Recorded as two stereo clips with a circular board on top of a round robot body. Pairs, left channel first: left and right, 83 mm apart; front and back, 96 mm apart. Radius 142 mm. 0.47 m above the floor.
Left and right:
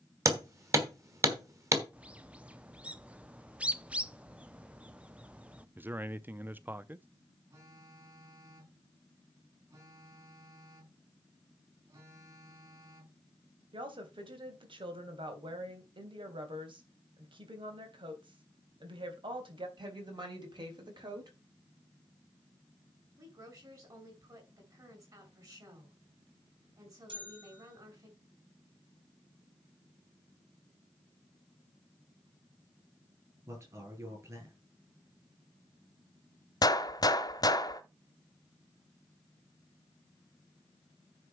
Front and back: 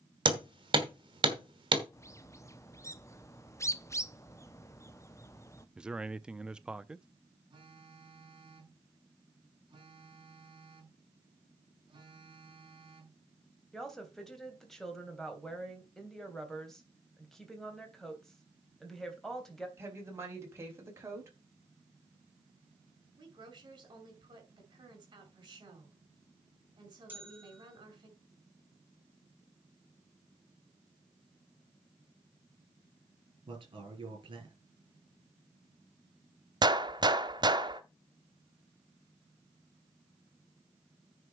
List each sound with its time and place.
0.2 s hammering: 145° right, 2.5 m
1.9 s a bird: 25° right, 1.0 m
5.8 s a man speaking: 110° right, 0.7 m
7.5 s a phone buzzing: 140° right, 6 m
13.7 s a woman speaking: 85° right, 3 m
19.8 s a woman speaking: 115° right, 4.5 m
23.2 s a woman speaking: 135° right, 6 m
27.1 s a bell: 110° right, 7 m
33.5 s a man speaking: 145° right, 5.5 m
36.6 s a gunshot: 135° left, 0.8 m